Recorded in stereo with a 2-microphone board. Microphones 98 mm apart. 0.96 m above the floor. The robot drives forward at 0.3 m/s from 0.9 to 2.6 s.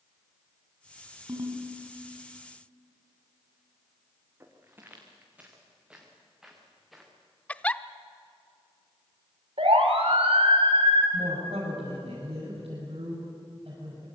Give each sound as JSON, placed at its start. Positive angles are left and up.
{"t": 1.3, "sound": "a ringtone", "side_deg": -45, "distance_m": 4.0}
{"t": 4.4, "sound": "footsteps", "side_deg": -25, "distance_m": 4.5}
{"t": 7.5, "sound": "a giggle", "side_deg": 15, "distance_m": 0.6}
{"t": 9.6, "sound": "a siren", "side_deg": -75, "distance_m": 5.0}
{"t": 11.1, "sound": "a woman speaking", "side_deg": -65, "distance_m": 7.5}